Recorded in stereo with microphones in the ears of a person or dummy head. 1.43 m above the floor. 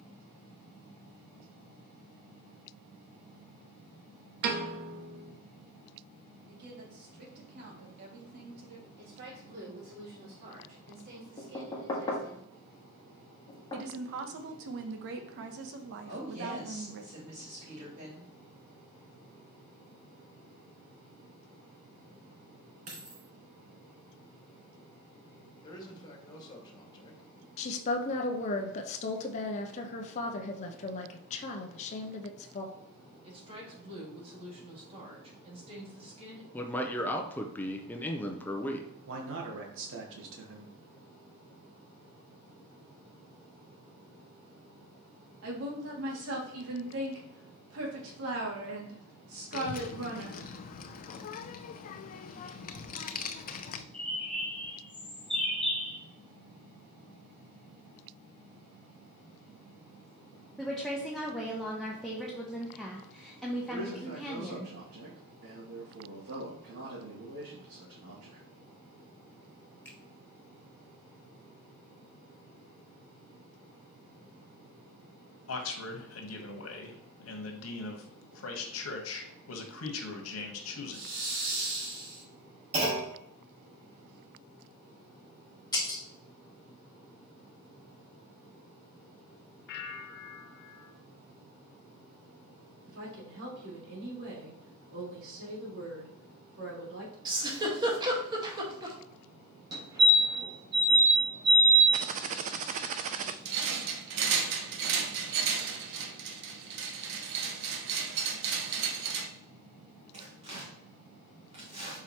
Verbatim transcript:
Possible to win the great prizes of life oh, without yes, winning risk. Said Missus Peterpin. There is in fact no such object. She spoke not a word, but stole to bed after her father had left her like a child ashamed of its fault. It strikes blue with solution of starch and stains the skin. What might your output be in England per week? Why not erect statues to him? I won't let myself even think perfect flower and scarlet runner. We were tracing our way along our favorite woodland path, and we found a companion. There is in fact no such object, and therefore Othello cannot have any relation to such an object. Oxford had given way, and the dean of Christ Church was a creature of James' choosing. If I can help you in any way, only say the word, for I would like to...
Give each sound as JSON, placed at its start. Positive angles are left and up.
{"t": 4.4, "sound": "a piano", "side_deg": -60, "distance_m": 0.9}
{"t": 6.5, "sound": "a woman speaking", "side_deg": -55, "distance_m": 2.5}
{"t": 9.0, "sound": "a woman speaking", "side_deg": -50, "distance_m": 3.0}
{"t": 11.4, "sound": "knocking", "side_deg": 25, "distance_m": 1.6}
{"t": 13.7, "sound": "a woman speaking", "side_deg": -65, "distance_m": 0.9}
{"t": 16.1, "sound": "a woman speaking", "side_deg": -55, "distance_m": 3.5}
{"t": 22.9, "sound": "a dropped coin", "side_deg": -45, "distance_m": 3.0}
{"t": 25.6, "sound": "a man speaking", "side_deg": 25, "distance_m": 1.9}
{"t": 27.6, "sound": "a woman speaking", "side_deg": 45, "distance_m": 0.6}
{"t": 33.2, "sound": "a woman speaking", "side_deg": -35, "distance_m": 3.0}
{"t": 36.5, "sound": "a man speaking", "side_deg": 10, "distance_m": 0.6}
{"t": 39.1, "sound": "a man speaking", "side_deg": -75, "distance_m": 1.2}
{"t": 45.4, "sound": "a woman speaking", "side_deg": -90, "distance_m": 2.5}
{"t": 49.5, "sound": "a child speaking", "side_deg": 45, "distance_m": 0.6}
{"t": 53.9, "sound": "a bird", "side_deg": 10, "distance_m": 2.0}
{"t": 60.6, "sound": "a woman speaking", "side_deg": 0, "distance_m": 1.1}
{"t": 63.7, "sound": "a man speaking", "side_deg": -85, "distance_m": 2.5}
{"t": 69.8, "sound": "a finger snap", "side_deg": 15, "distance_m": 2.0}
{"t": 75.5, "sound": "a man speaking", "side_deg": 80, "distance_m": 1.3}
{"t": 80.9, "sound": "a hiss", "side_deg": -80, "distance_m": 2.5}
{"t": 82.7, "sound": "a clunk", "side_deg": -40, "distance_m": 3.5}
{"t": 85.7, "sound": "breaking glass", "side_deg": 25, "distance_m": 1.4}
{"t": 89.7, "sound": "a bell", "side_deg": 60, "distance_m": 0.6}
{"t": 92.9, "sound": "a woman speaking", "side_deg": -75, "distance_m": 3.0}
{"t": 97.2, "sound": "a giggle", "side_deg": -25, "distance_m": 1.8}
{"t": 99.7, "sound": "a fire alarm", "side_deg": -20, "distance_m": 3.0}
{"t": 101.9, "sound": "typing on a keyboard", "side_deg": -45, "distance_m": 0.5}
{"t": 103.5, "sound": "a rattle", "side_deg": -65, "distance_m": 0.8}
{"t": 110.1, "sound": "tearing paper", "side_deg": -30, "distance_m": 1.9}